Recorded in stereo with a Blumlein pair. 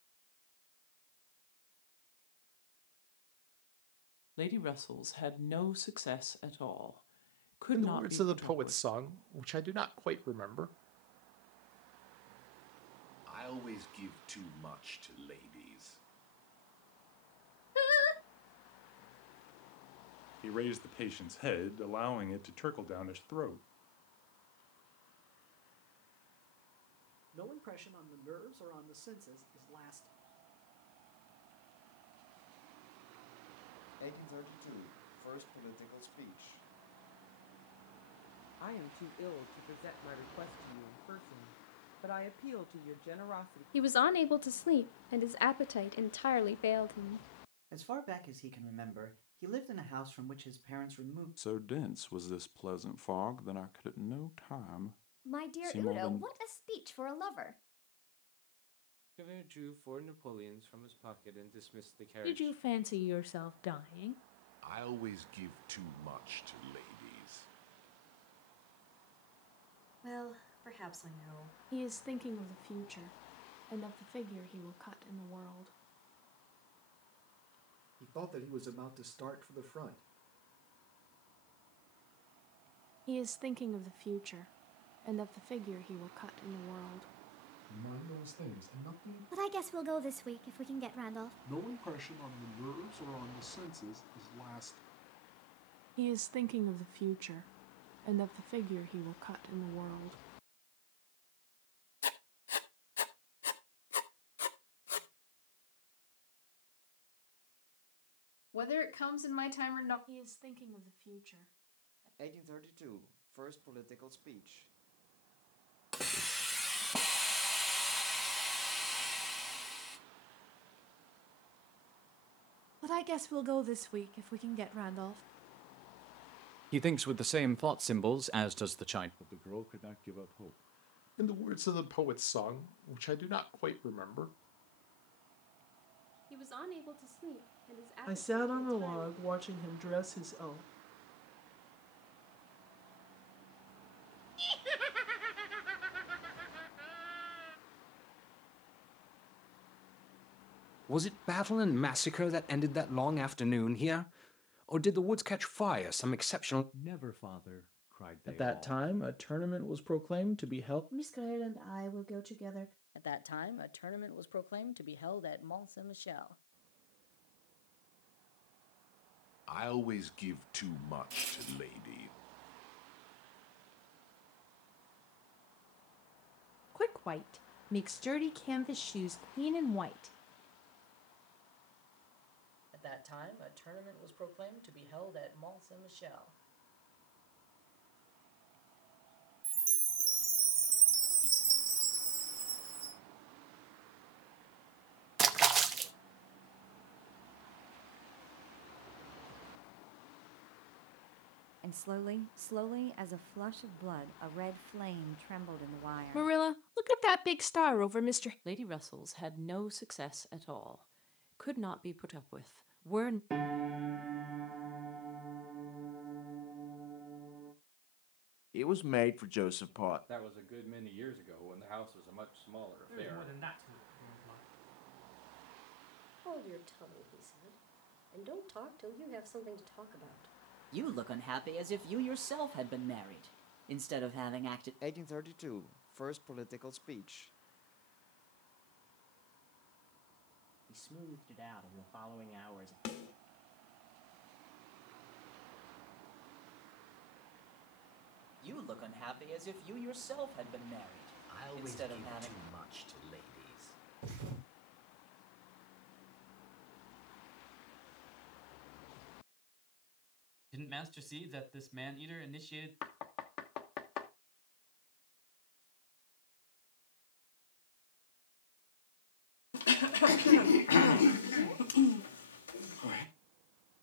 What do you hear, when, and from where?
4.4 s a woman speaking: 60° left, 1.0 m
7.7 s a man speaking: 40° right, 0.8 m
13.3 s a man speaking: 15° right, 2 m
17.8 s singing: 65° left, 0.7 m
20.4 s a man speaking: 40° left, 1.1 m
27.3 s a man speaking: 45° right, 2 m
34.0 s a man speaking: 65° left, 1.5 m
38.6 s a woman speaking: 60° left, 0.6 m
43.7 s a woman speaking: 60° left, 0.6 m
47.7 s a man speaking: 50° right, 1.9 m
51.4 s a man speaking: 35° left, 0.7 m
55.2 s a woman speaking: 30° left, 1.1 m
59.2 s a man speaking: 40° right, 1.2 m
62.2 s a woman speaking: 50° left, 0.8 m
64.6 s a man speaking: 55° right, 0.6 m
70.0 s a woman speaking: 5° right, 3 m
71.7 s a woman speaking: straight ahead, 1.5 m
78.0 s a man speaking: 35° right, 2 m
83.1 s a woman speaking: 25° right, 0.7 m
87.7 s a man speaking: 65° right, 3 m
89.3 s a woman speaking: 15° right, 0.9 m
91.5 s a man speaking: 10° left, 2 m
96.0 s a woman speaking: 50° right, 0.5 m
102.0 s writing: 65° left, 0.5 m
108.5 s a woman speaking: 65° left, 1.3 m
110.1 s a woman speaking: 40° right, 2.5 m
112.2 s a man speaking: 45° right, 1.4 m
115.9 s a hiss: straight ahead, 1.2 m
122.8 s a woman speaking: 35° right, 0.9 m
126.7 s a man speaking: 25° right, 0.6 m
129.2 s a man speaking: straight ahead, 0.8 m
131.2 s a man speaking: 55° left, 1.0 m
136.3 s a woman speaking: 20° right, 2.5 m
138.1 s a woman speaking: 5° right, 1.4 m
144.4 s laughter: 10° right, 0.7 m
150.9 s a man speaking: 10° left, 0.7 m
156.7 s a man speaking: 35° left, 0.6 m
158.3 s a man speaking: 5° left, 0.7 m
160.9 s a woman speaking: 5° right, 1.6 m
162.9 s a man speaking: 65° left, 0.5 m
169.5 s a man speaking: 45° left, 0.9 m
171.1 s a rattle: 45° right, 1.6 m
176.8 s a woman speaking: 20° left, 0.7 m
182.7 s a man speaking: 40° right, 2.5 m
189.4 s a chime: 55° right, 2.5 m
195.2 s a splash: 25° right, 1.0 m
201.6 s a woman speaking: 50° right, 0.6 m
206.1 s a woman speaking: 20° left, 0.6 m
208.4 s a woman speaking: 5° right, 0.8 m
213.3 s a piano: 20° right, 1.5 m
218.5 s a man speaking: 45° left, 0.8 m
220.1 s a man speaking: 45° right, 2.0 m
222.9 s a man speaking: 60° right, 3 m
226.2 s a woman speaking: 35° right, 2.5 m
230.7 s a man speaking: 40° right, 1.0 m
234.8 s a man speaking: 20° left, 0.6 m
240.7 s a man speaking: 10° right, 1.7 m
242.8 s a snare drum: 45° left, 1.4 m
248.4 s a man speaking: 30° right, 2.5 m
251.3 s a man speaking: 15° right, 2.5 m
254.0 s a thud: 55° right, 2.5 m
260.5 s a man speaking: 10° right, 3 m
262.8 s knocking: 35° left, 1.2 m
269.5 s throat clearing: 70° left, 1.2 m